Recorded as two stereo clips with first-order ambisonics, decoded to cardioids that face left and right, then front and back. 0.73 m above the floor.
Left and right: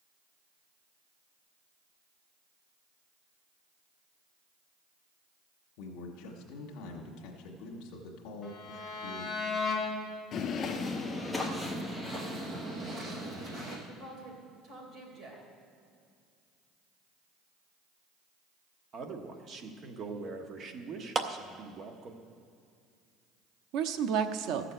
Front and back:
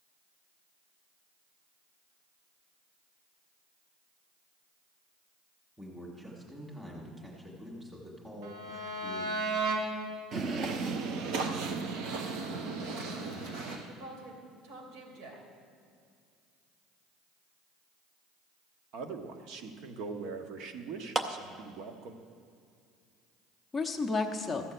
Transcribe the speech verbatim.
We were just in time to catch a glimpse of the tall black beauty. They called him Tom Jim Jack. Otherwise, she can go wherever she wishes and be welcome. Where's some black silk?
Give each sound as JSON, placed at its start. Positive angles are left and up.
{"t": 5.8, "sound": "a man speaking", "azimuth_deg": 95, "distance_m": 1.6}
{"t": 8.4, "sound": "a violin", "azimuth_deg": 165, "distance_m": 2.5}
{"t": 10.3, "sound": "footsteps", "azimuth_deg": 130, "distance_m": 0.9}
{"t": 13.9, "sound": "a woman speaking", "azimuth_deg": -150, "distance_m": 3.0}
{"t": 18.9, "sound": "a man speaking", "azimuth_deg": -145, "distance_m": 1.1}
{"t": 21.1, "sound": "a clap", "azimuth_deg": -130, "distance_m": 0.6}
{"t": 23.7, "sound": "a woman speaking", "azimuth_deg": -80, "distance_m": 0.8}